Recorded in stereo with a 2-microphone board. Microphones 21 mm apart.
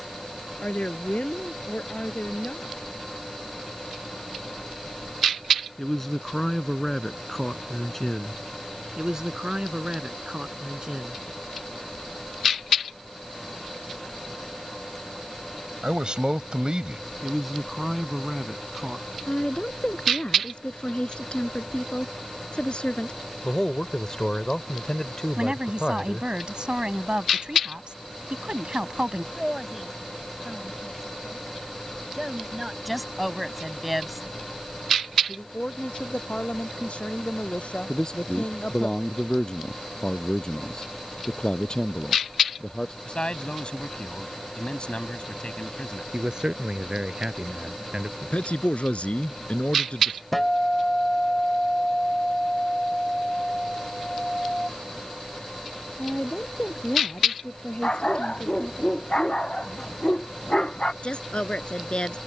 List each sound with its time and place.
0.6 s a woman speaking: 80° left
5.8 s a man speaking: 10° left (ahead or behind)
9.0 s a man speaking: 35° right (ahead or behind)
15.8 s a man speaking: 45° right (ahead or behind)
17.2 s a man speaking: 10° right (ahead or behind)
19.3 s a woman speaking: 55° left (ahead or behind)
23.4 s a man speaking: 30° left (ahead or behind)
25.4 s a woman speaking: 50° right (ahead or behind)
29.3 s a woman speaking: 10° right (ahead or behind)
32.9 s a woman speaking: centre (ahead or behind)
35.3 s a man speaking: 80° left
37.9 s a man speaking: 35° left (ahead or behind)
43.0 s a man speaking: 55° left (ahead or behind)
46.1 s a man speaking: 40° right (ahead or behind)
48.2 s a man speaking: 80° left
50.3 s a guitar: 5° left (ahead or behind)
56.0 s a woman speaking: 55° left (ahead or behind)
57.8 s a dog barking: 40° left (ahead or behind)
61.0 s a woman speaking: 55° left (ahead or behind)